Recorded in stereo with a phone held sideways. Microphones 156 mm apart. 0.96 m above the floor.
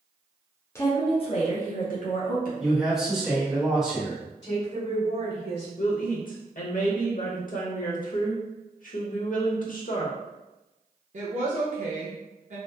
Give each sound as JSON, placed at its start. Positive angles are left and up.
{"t": 0.8, "sound": "a woman speaking", "side_deg": 15, "distance_m": 0.5}
{"t": 2.6, "sound": "a man speaking", "side_deg": -5, "distance_m": 1.0}
{"t": 4.4, "sound": "a woman speaking", "side_deg": 30, "distance_m": 1.7}
{"t": 5.8, "sound": "a woman speaking", "side_deg": 60, "distance_m": 0.7}
{"t": 11.1, "sound": "a woman speaking", "side_deg": -50, "distance_m": 0.6}